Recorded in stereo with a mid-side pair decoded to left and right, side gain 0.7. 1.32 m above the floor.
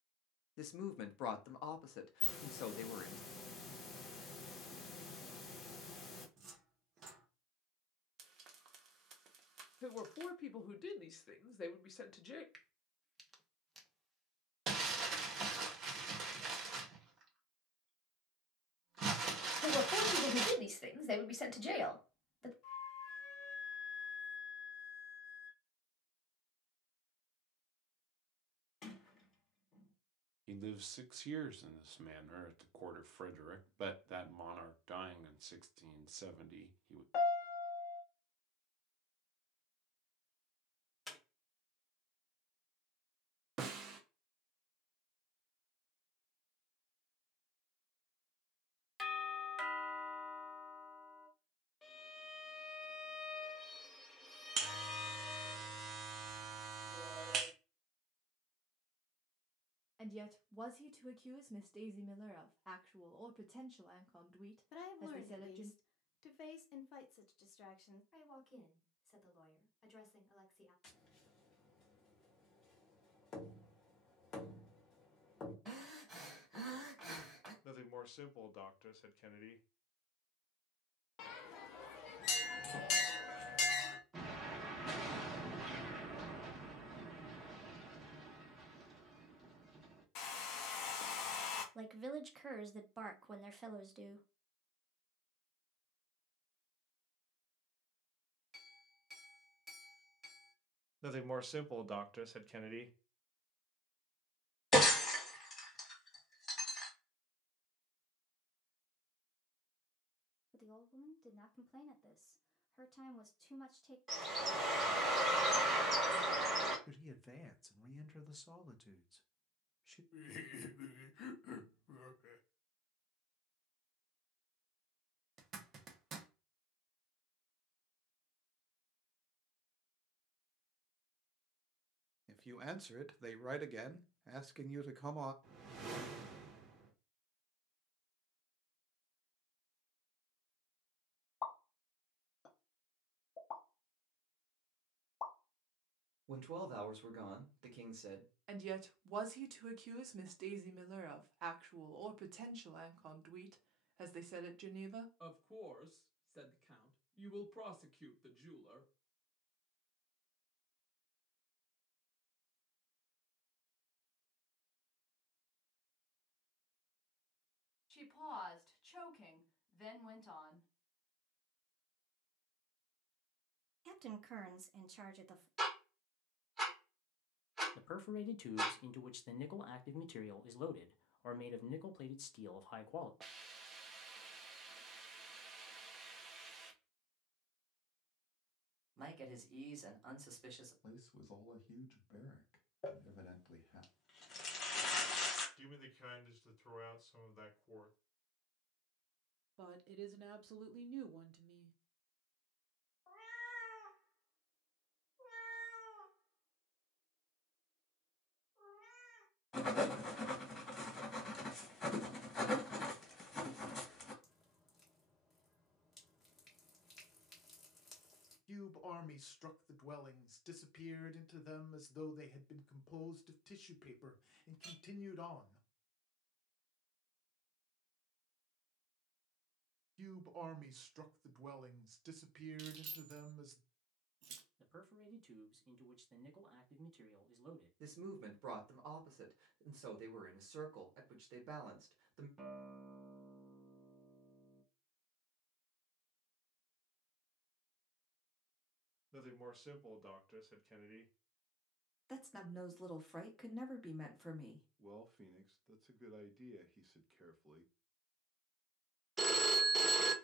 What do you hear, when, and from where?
0.6 s a woman speaking: 60° left, 0.5 m
2.2 s a hiss: 40° left, 0.9 m
6.4 s a cupboard door: 45° right, 0.9 m
8.2 s frying: 45° right, 0.8 m
9.8 s a woman speaking: 35° left, 0.7 m
12.5 s a crack: 10° right, 0.7 m
14.7 s crumpling: 45° right, 1.0 m
19.6 s a woman speaking: 10° left, 1.4 m
22.6 s a flute: 60° left, 0.9 m
28.8 s a sliding door: 40° left, 1.3 m
30.5 s a man speaking: 55° right, 0.6 m
37.1 s a piano: 60° left, 0.6 m
41.1 s a squeak: 10° left, 1.0 m
43.6 s a snare drum: 40° right, 0.6 m
49.0 s a doorbell: 5° right, 1.3 m
51.8 s a violin: 10° left, 0.6 m
54.6 s a buzzer: 40° right, 0.6 m
60.0 s a woman speaking: 5° right, 0.5 m
64.7 s a woman speaking: 55° left, 0.8 m
68.1 s a woman speaking: 30° left, 1.5 m
70.8 s tapping: 40° left, 1.1 m
75.7 s breathing: 20° right, 1.4 m
77.6 s a man speaking: 65° left, 0.5 m
81.2 s a bell: 60° left, 0.6 m
84.1 s an explosion: 25° right, 0.8 m
90.2 s a hair dryer: 65° left, 0.5 m
91.8 s a woman speaking: 25° right, 0.7 m
98.5 s a clink: 15° right, 1.4 m
101.0 s a man speaking: 20° right, 0.5 m
104.7 s breaking glass: 20° left, 1.6 m
110.5 s a woman speaking: 5° left, 0.8 m
114.1 s a bird: 20° right, 1.4 m
116.9 s a man speaking: 10° left, 0.6 m
120.1 s laughter: 50° left, 0.6 m
125.4 s a zipper: 35° right, 0.7 m
132.3 s a man speaking: 20° right, 0.5 m
135.4 s a whoosh: 45° right, 0.9 m
141.4 s a pop: 40° left, 0.7 m
146.3 s a man speaking: 70° right, 0.7 m
148.5 s a woman speaking: 50° right, 0.7 m
155.2 s a woman speaking: 5° right, 1.3 m
167.9 s a woman speaking: 25° left, 1.6 m
173.8 s a woman speaking: 45° right, 0.5 m
175.6 s ticking: 20° right, 1.2 m
177.8 s a man speaking: 60° left, 0.5 m
183.2 s a hiss: 25° right, 0.6 m
189.0 s a man speaking: 40° right, 1.3 m
190.8 s a man speaking: 60° left, 1.0 m
192.8 s crumpling: 35° left, 0.8 m
195.6 s a man speaking: 30° left, 1.5 m
199.6 s a woman speaking: 55° right, 0.6 m
203.1 s a cat meowing: 25° left, 1.6 m
209.5 s writing: 25° left, 1.6 m
214.2 s dripping: 20° left, 1.1 m
218.5 s a man speaking: 35° left, 0.9 m
224.6 s a clink: 45° right, 1.3 m
230.0 s a man speaking: 40° right, 0.6 m
232.6 s keys jangling: 65° right, 0.6 m
234.6 s a man speaking: 20° right, 0.9 m
237.8 s a woman speaking: 60° right, 0.8 m
242.4 s a guitar: 25° right, 0.6 m
249.1 s a man speaking: 5° right, 0.8 m
252.1 s a woman speaking: straight ahead, 1.1 m
254.8 s a man speaking: 15° right, 0.7 m
259.2 s a phone ringing: 10° right, 0.5 m